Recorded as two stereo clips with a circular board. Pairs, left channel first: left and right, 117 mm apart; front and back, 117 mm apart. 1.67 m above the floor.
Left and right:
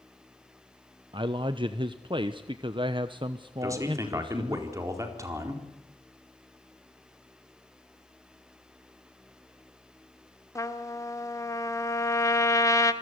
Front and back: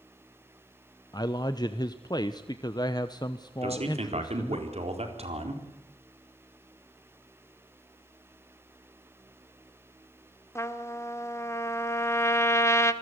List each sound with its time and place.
1.1 s a man speaking: 50° right, 0.9 m
3.6 s a man speaking: 155° right, 4 m
10.6 s a trumpet: 45° left, 1.5 m